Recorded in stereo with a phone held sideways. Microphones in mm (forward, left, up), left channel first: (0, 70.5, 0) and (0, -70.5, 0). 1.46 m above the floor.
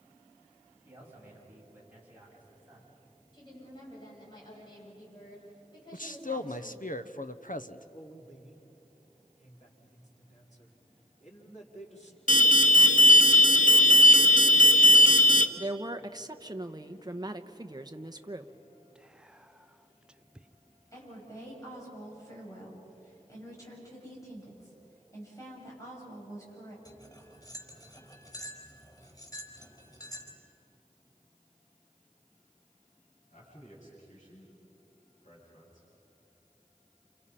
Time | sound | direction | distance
0.8 | a man speaking | 15° right (ahead or behind) | 8 m
3.3 | a woman speaking | 30° left (ahead or behind) | 9.5 m
5.9 | a man speaking | 70° left (ahead or behind) | 0.9 m
7.9 | a man speaking | 55° left (ahead or behind) | 4 m
12.3 | an alarm | 65° left (ahead or behind) | 1.2 m
15.6 | a woman speaking | 30° right (ahead or behind) | 1.0 m
18.9 | whispering | 5° right (ahead or behind) | 0.6 m
20.9 | a woman speaking | 25° left (ahead or behind) | 8 m
26.9 | cutlery clinking | 30° left (ahead or behind) | 4.5 m
33.3 | a man speaking | 65° left (ahead or behind) | 9 m